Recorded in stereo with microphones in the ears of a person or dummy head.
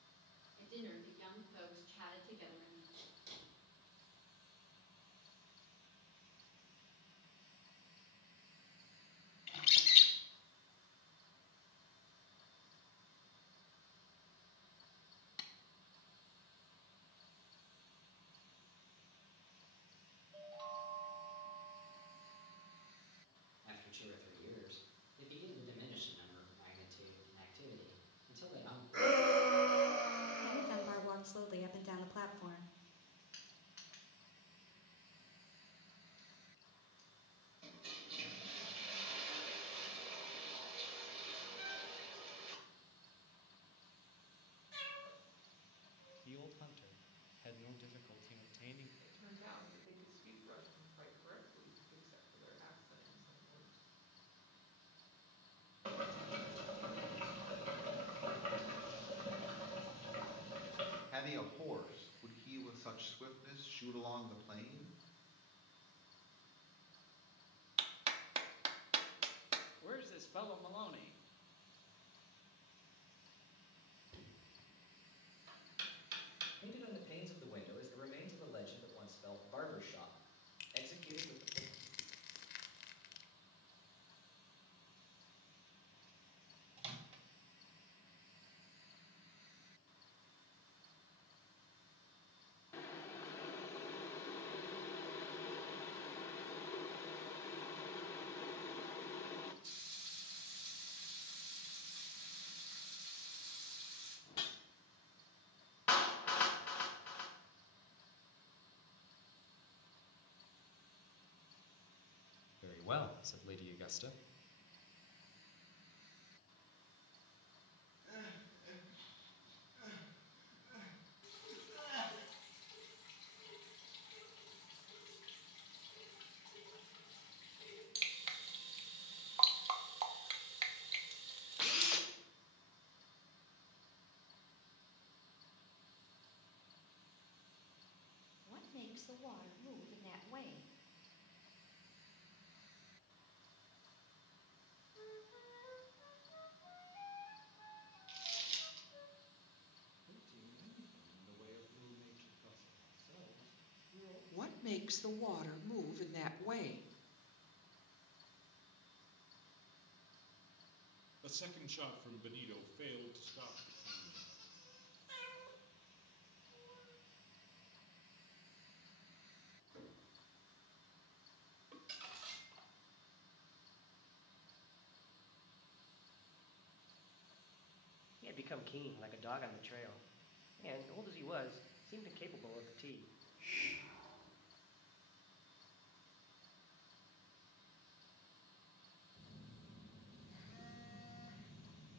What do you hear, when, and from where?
0.6 s a woman speaking: 90° right, 5.5 m
2.9 s writing: 80° right, 5 m
9.5 s a bird: 35° left (ahead or behind), 0.9 m
15.4 s tapping: 20° left (ahead or behind), 0.5 m
20.3 s a chime: 20° right (ahead or behind), 1.1 m
23.6 s a man speaking: 80° right, 3.5 m
28.9 s a shout: 90° right, 5.5 m
30.4 s a woman speaking: 80° left, 0.8 m
33.3 s crushing: 15° right (ahead or behind), 2.0 m
37.6 s a toilet flushing: 30° right (ahead or behind), 1.5 m
41.6 s a trumpet: 50° right (ahead or behind), 3 m
44.7 s a cat meowing: 55° right (ahead or behind), 3 m
46.2 s a man speaking: 50° left (ahead or behind), 0.7 m
49.0 s a woman speaking: 55° right (ahead or behind), 2.5 m
55.9 s boiling: 35° right (ahead or behind), 1.7 m
61.1 s a man speaking: 10° right (ahead or behind), 1.5 m
67.8 s a clap: 35° right (ahead or behind), 0.8 m
69.8 s a man speaking: 30° left (ahead or behind), 0.9 m
74.1 s knocking: 55° right (ahead or behind), 4.5 m
76.6 s a man speaking: 15° left (ahead or behind), 2.5 m
80.6 s crushing: 55° left (ahead or behind), 0.7 m
86.8 s a microwave: 30° right (ahead or behind), 1.8 m
92.7 s boiling: 20° left (ahead or behind), 0.6 m
99.6 s frying: 90° right, 5.5 m
104.3 s a whoosh: 25° left (ahead or behind), 0.7 m
105.9 s a clap: 10° left (ahead or behind), 1.1 m
112.6 s a man speaking: 85° left, 0.8 m
118.0 s crying: 75° right (ahead or behind), 5.5 m
121.2 s dripping: 25° left (ahead or behind), 1.2 m
128.0 s dripping: 35° right (ahead or behind), 0.8 m
131.6 s a drill: 5° right (ahead or behind), 1.3 m
138.4 s a woman speaking: 15° left (ahead or behind), 1.4 m
144.9 s a flute: 20° left (ahead or behind), 1.0 m
148.1 s crumpling: 35° right (ahead or behind), 3.5 m
150.1 s a man speaking: 50° right (ahead or behind), 1.2 m
154.3 s a woman speaking: 70° left (ahead or behind), 0.8 m
161.2 s a man speaking: 60° right (ahead or behind), 1.1 m
163.2 s a squeak: 45° right (ahead or behind), 2 m
165.1 s a cat meowing: 30° right (ahead or behind), 1.5 m
169.7 s knocking: 75° right (ahead or behind), 3.5 m
171.7 s crumpling: 45° right (ahead or behind), 2.5 m
178.2 s a man speaking: 10° left (ahead or behind), 0.7 m
183.2 s a hiss: 50° right (ahead or behind), 3.5 m
189.2 s a phone buzzing: 10° right (ahead or behind), 1.4 m